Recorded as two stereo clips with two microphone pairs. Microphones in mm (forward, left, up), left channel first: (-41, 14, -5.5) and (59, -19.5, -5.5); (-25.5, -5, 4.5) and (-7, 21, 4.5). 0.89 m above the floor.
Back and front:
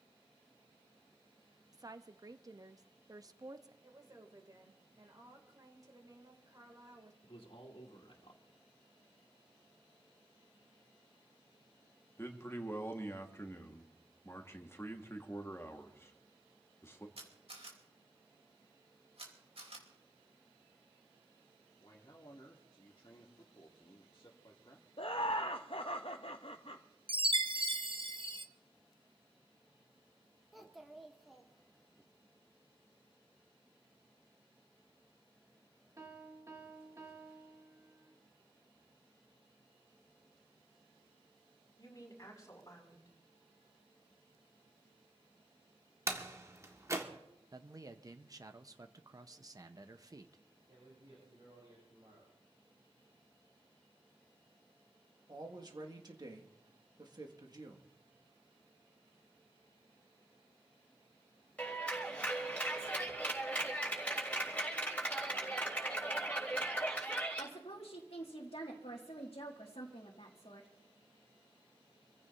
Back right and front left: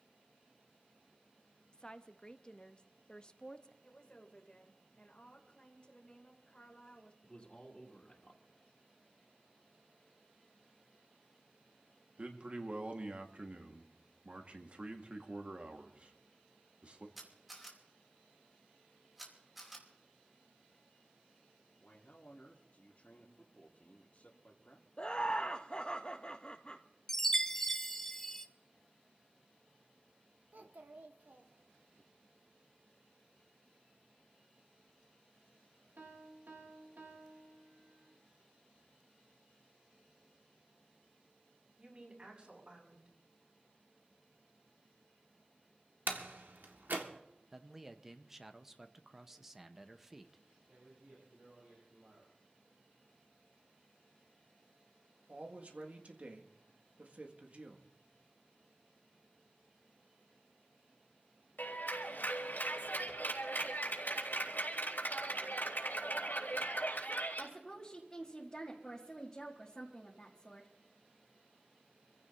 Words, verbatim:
Besides the great dinners, there were sports. It was over then, and all claim to the name of Carlisle was... It was all over, I thought. Did pretty well in the afternoon, marching three and three quarter hours. The slip. Why, how on earth do you train a football team except by practice? You mean Axel Island. Suddenly a dim shadow swept across the sand at her feet. Can we be up there on you tomorrow? All was ready today, the fifth of June. I suppose she thinks you've done it for a silly joke or something of that sort.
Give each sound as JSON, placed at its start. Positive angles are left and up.
{"t": 1.7, "sound": "a woman speaking", "azimuth_deg": -70, "distance_m": 0.8}
{"t": 3.8, "sound": "a woman speaking", "azimuth_deg": -70, "distance_m": 2.5}
{"t": 7.2, "sound": "a man speaking", "azimuth_deg": 175, "distance_m": 2.5}
{"t": 12.2, "sound": "a man speaking", "azimuth_deg": 95, "distance_m": 1.5}
{"t": 17.2, "sound": "a camera shutter", "azimuth_deg": -35, "distance_m": 2.5}
{"t": 21.8, "sound": "a man speaking", "azimuth_deg": -155, "distance_m": 1.8}
{"t": 25.0, "sound": "laughter", "azimuth_deg": 175, "distance_m": 0.6}
{"t": 27.1, "sound": "a chime", "azimuth_deg": -55, "distance_m": 0.8}
{"t": 30.5, "sound": "a child speaking", "azimuth_deg": 70, "distance_m": 1.6}
{"t": 36.0, "sound": "a piano", "azimuth_deg": 40, "distance_m": 2.5}
{"t": 41.8, "sound": "a woman speaking", "azimuth_deg": 105, "distance_m": 6.0}
{"t": 46.1, "sound": "a door slam", "azimuth_deg": 40, "distance_m": 1.8}
{"t": 47.5, "sound": "a man speaking", "azimuth_deg": -20, "distance_m": 0.9}
{"t": 50.7, "sound": "a man speaking", "azimuth_deg": 25, "distance_m": 7.5}
{"t": 55.3, "sound": "a man speaking", "azimuth_deg": 20, "distance_m": 1.8}
{"t": 61.6, "sound": "a clap", "azimuth_deg": -120, "distance_m": 3.5}
{"t": 67.4, "sound": "a woman speaking", "azimuth_deg": 165, "distance_m": 2.0}